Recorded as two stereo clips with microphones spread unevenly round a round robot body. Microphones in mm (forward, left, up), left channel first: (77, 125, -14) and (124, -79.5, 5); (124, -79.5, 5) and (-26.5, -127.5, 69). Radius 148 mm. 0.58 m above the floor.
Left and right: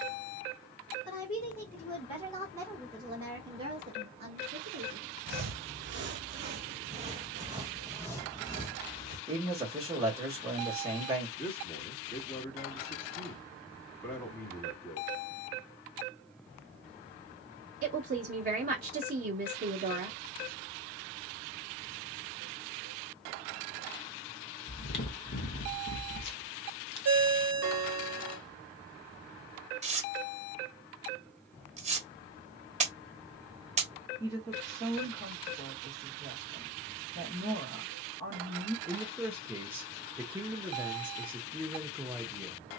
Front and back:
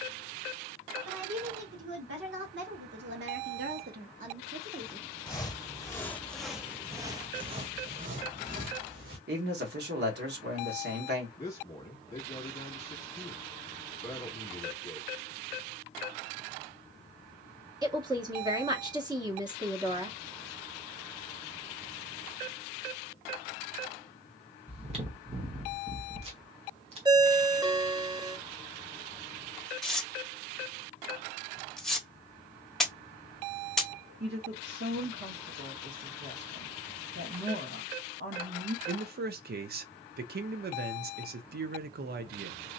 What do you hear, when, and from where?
1.1 s a woman speaking: 160° left, 1.9 m; by 5.2 s 85° right, 1.2 m
5.3 s footsteps: 60° right, 1.4 m; by 9.2 s 170° left, 1.7 m
9.3 s a man speaking: 155° right, 1.7 m
11.4 s a man speaking: 30° left, 1.3 m
17.8 s a woman speaking: 80° right, 1.2 m
24.7 s chewing: 130° left, 0.8 m
27.1 s a ringtone: 90° right, 1.1 m
29.8 s tearing paper: 35° right, 1.1 m
34.2 s a woman speaking: 170° left, 1.6 m
38.9 s a man speaking: 160° right, 0.7 m